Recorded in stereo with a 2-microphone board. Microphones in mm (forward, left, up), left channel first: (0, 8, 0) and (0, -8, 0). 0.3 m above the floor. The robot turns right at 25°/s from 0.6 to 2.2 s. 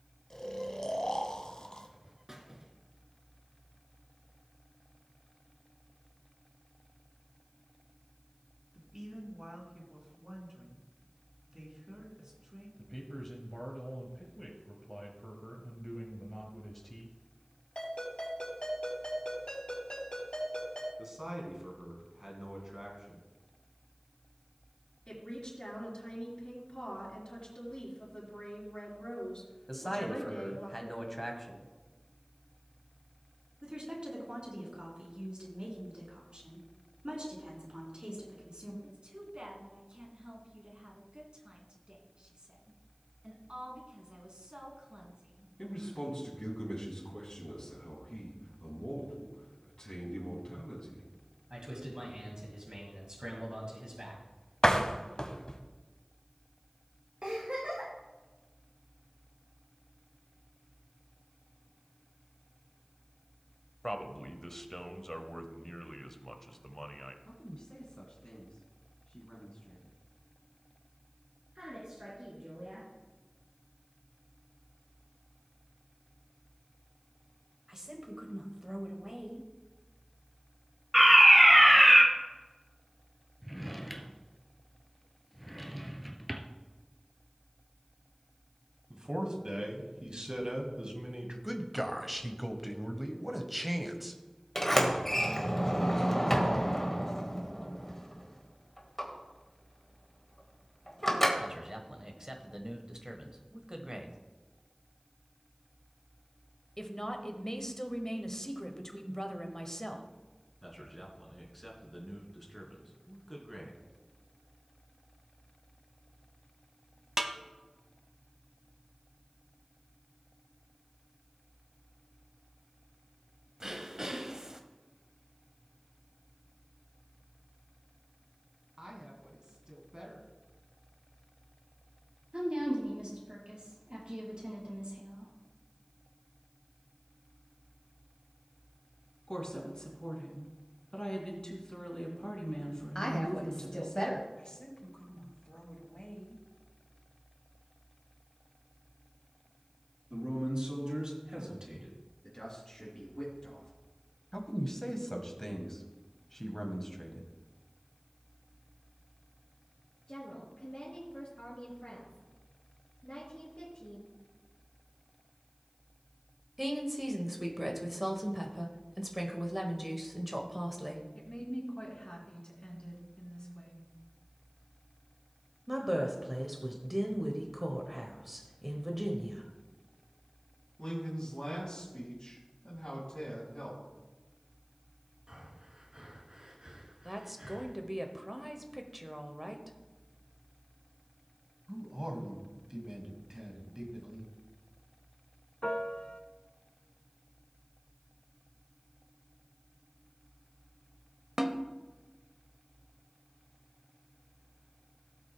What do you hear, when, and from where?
0.3 s snoring: 40° left, 1.2 m; by 1.9 s 70° left, 1.2 m
2.3 s a squeak: 35° right (ahead or behind), 1.7 m
8.7 s a man speaking: 35° right (ahead or behind), 3.5 m
12.8 s a man speaking: 15° left (ahead or behind), 1.3 m
17.8 s a ringtone: 70° left (ahead or behind), 4.5 m
21.0 s a man speaking: 25° right (ahead or behind), 2.5 m
25.1 s a woman speaking: 55° left (ahead or behind), 4.5 m
29.7 s a man speaking: 15° left (ahead or behind), 1.8 m
33.6 s a woman speaking: 70° right (ahead or behind), 4 m
38.8 s a woman speaking: 70° right (ahead or behind), 2.5 m
45.6 s a man speaking: 50° left (ahead or behind), 3 m
51.5 s a man speaking: 45° right (ahead or behind), 2 m
54.6 s a door slam: 55° left (ahead or behind), 1.3 m
57.2 s a giggle: 70° right (ahead or behind), 6 m
63.8 s a man speaking: 25° left (ahead or behind), 1.0 m
67.2 s a man speaking: 70° left (ahead or behind), 2.5 m
71.5 s a woman speaking: 55° right (ahead or behind), 3.5 m
77.7 s a woman speaking: 35° right (ahead or behind), 1.7 m
80.9 s a fire alarm: 10° right (ahead or behind), 2.5 m
83.4 s a drawer: 5° left (ahead or behind), 1.2 m
88.9 s a man speaking: 55° right (ahead or behind), 2 m
91.4 s a man speaking: centre (ahead or behind), 1.3 m
94.5 s a sliding door: 20° left (ahead or behind), 1.7 m
101.4 s a man speaking: 35° right (ahead or behind), 1.4 m
106.8 s a woman speaking: 30° left (ahead or behind), 1.1 m
110.6 s a man speaking: 10° left (ahead or behind), 3 m
117.2 s a snare drum: 30° right (ahead or behind), 0.9 m
123.6 s throat clearing: 35° right (ahead or behind), 1.0 m
128.8 s a woman speaking: 45° right (ahead or behind), 2 m
132.3 s a woman speaking: 70° right (ahead or behind), 5.5 m
139.3 s a woman speaking: 45° left (ahead or behind), 3.5 m
142.9 s a woman speaking: 40° left (ahead or behind), 1.5 m
144.4 s a woman speaking: 70° left (ahead or behind), 4.5 m
150.1 s a man speaking: 60° right (ahead or behind), 4 m
152.2 s a man speaking: 40° left (ahead or behind), 5 m
154.3 s a man speaking: 30° left (ahead or behind), 1.7 m
160.1 s a woman speaking: 75° left (ahead or behind), 3.5 m
166.6 s a woman speaking: centre (ahead or behind), 1.6 m
171.2 s a woman speaking: 65° left (ahead or behind), 4 m
175.7 s a woman speaking: 5° right (ahead or behind), 1.1 m
180.8 s a man speaking: 50° left (ahead or behind), 3 m
185.3 s breathing: 50° right (ahead or behind), 2 m
187.1 s a woman speaking: 5° right (ahead or behind), 1.1 m
191.7 s a man speaking: 35° right (ahead or behind), 2 m
195.6 s a piano: 75° left (ahead or behind), 0.8 m
201.4 s a snare drum: 25° right (ahead or behind), 0.9 m